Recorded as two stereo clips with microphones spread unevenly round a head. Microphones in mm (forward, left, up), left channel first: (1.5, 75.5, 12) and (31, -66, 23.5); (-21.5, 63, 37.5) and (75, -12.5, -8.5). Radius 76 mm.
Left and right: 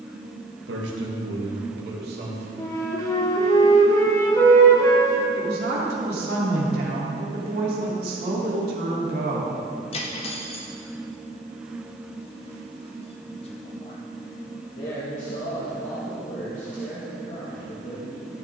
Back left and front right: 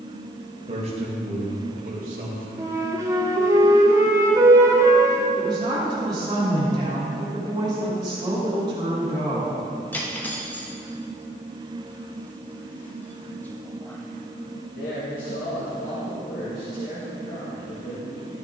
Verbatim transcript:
First in Poland, put up some. It was not until the sun went down that the boys let the slow little turtle go. There he saw an awful bird staring across with a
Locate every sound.
0.7 s a man speaking: 95° right, 2 m; by 2.5 s 60° right, 3.5 m
2.6 s a flute: 35° left, 2 m
5.3 s a woman speaking: 105° right, 3 m
9.9 s cutlery clinking: 125° left, 0.9 m
14.8 s a man speaking: 150° left, 1.9 m